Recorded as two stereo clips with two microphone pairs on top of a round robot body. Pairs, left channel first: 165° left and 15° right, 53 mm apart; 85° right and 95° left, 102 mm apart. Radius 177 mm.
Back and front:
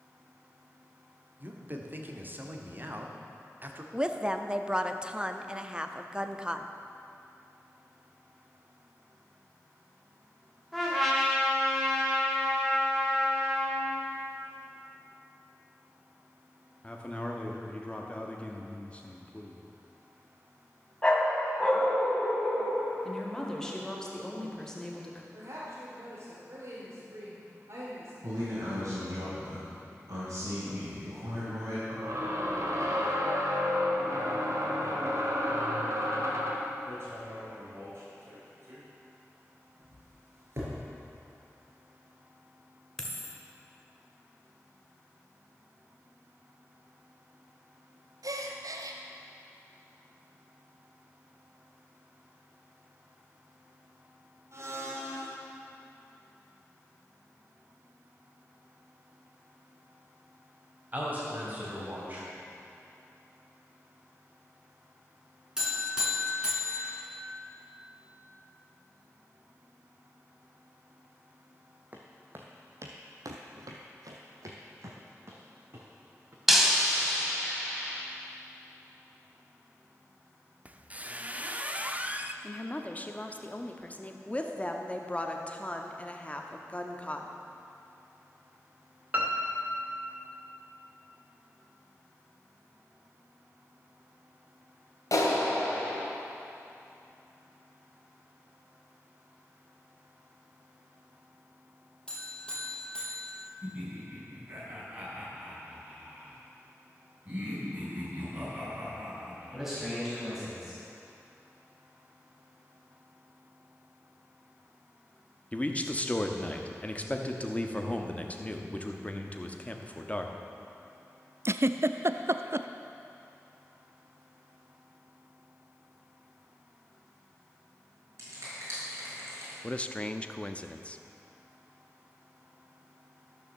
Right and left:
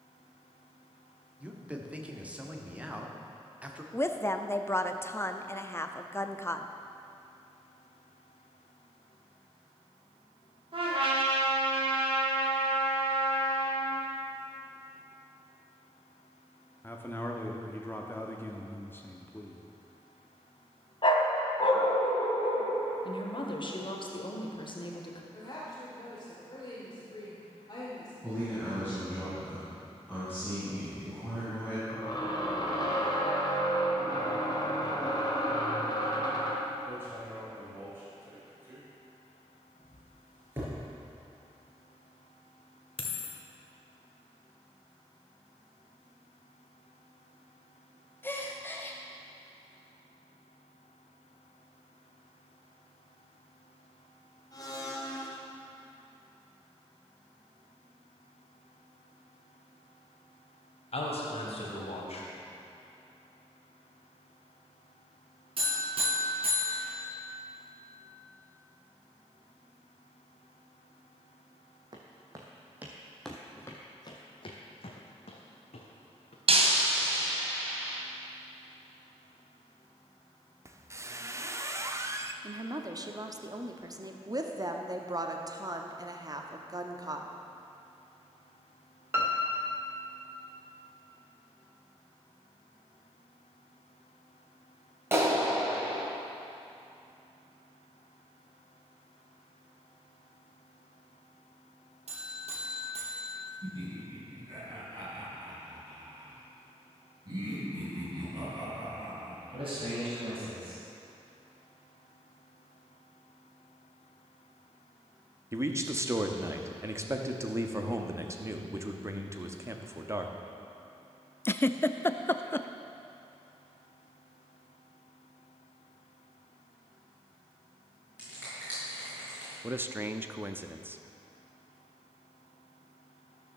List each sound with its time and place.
1.4 s a man speaking: 25° left, 1.4 m
3.9 s a woman speaking: 60° right, 0.8 m
10.7 s a trumpet: 75° left, 3 m
16.8 s a man speaking: 140° right, 1.1 m
21.0 s a dog barking: 120° right, 1.7 m
23.0 s a woman speaking: 115° right, 1.8 m
25.3 s a woman speaking: 35° right, 2 m
28.2 s a man speaking: 15° left, 4.5 m
31.9 s a squeak: 35° right, 1.8 m
36.9 s hammering: 25° left, 4 m
43.0 s a dropped coin: 115° right, 1.3 m
48.2 s a gasp: 10° right, 0.8 m
54.5 s a blender: 35° right, 2.0 m
60.9 s a man speaking: 75° right, 2.5 m
65.6 s a buzzer: 65° left, 4.5 m
71.9 s footsteps: 45° left, 1.2 m; by 76.4 s 70° right, 2.0 m
76.5 s breaking glass: 70° left, 2 m
80.7 s a squeak: 40° left, 0.8 m
82.4 s a woman speaking: 115° left, 1.1 m
84.3 s a woman speaking: 110° left, 1.0 m
89.1 s a piano: 35° left, 1.8 m
95.1 s a clap: 165° left, 2.5 m
102.1 s a buzzer: 90° left, 4 m
103.6 s laughter: 50° left, 4.5 m
109.5 s a man speaking: 70° left, 3.5 m
115.5 s a man speaking: 125° left, 1.2 m
121.5 s a giggle: 20° right, 0.5 m
128.2 s a finger snap: 20° left, 5 m
129.6 s a man speaking: 130° left, 0.8 m